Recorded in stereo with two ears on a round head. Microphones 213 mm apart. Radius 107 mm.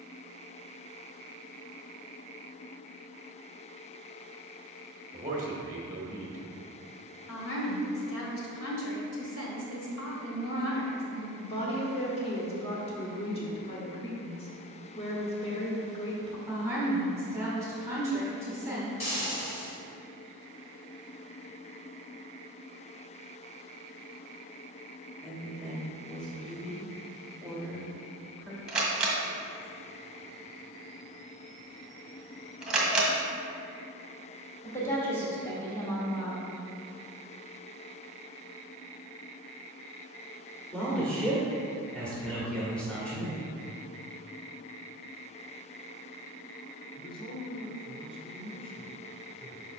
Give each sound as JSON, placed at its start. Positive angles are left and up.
{"t": 5.1, "sound": "a man speaking", "side_deg": -15, "distance_m": 1.1}
{"t": 7.3, "sound": "a woman speaking", "side_deg": 60, "distance_m": 1.7}
{"t": 11.4, "sound": "a woman speaking", "side_deg": 25, "distance_m": 1.0}
{"t": 16.5, "sound": "a woman speaking", "side_deg": -15, "distance_m": 1.3}
{"t": 19.0, "sound": "frying", "side_deg": 40, "distance_m": 2.0}
{"t": 25.2, "sound": "a woman speaking", "side_deg": 5, "distance_m": 1.9}
{"t": 28.7, "sound": "a camera shutter", "side_deg": -5, "distance_m": 1.7}
{"t": 34.6, "sound": "a woman speaking", "side_deg": 10, "distance_m": 1.5}
{"t": 40.7, "sound": "a man speaking", "side_deg": 5, "distance_m": 1.7}
{"t": 47.0, "sound": "a man speaking", "side_deg": 25, "distance_m": 1.5}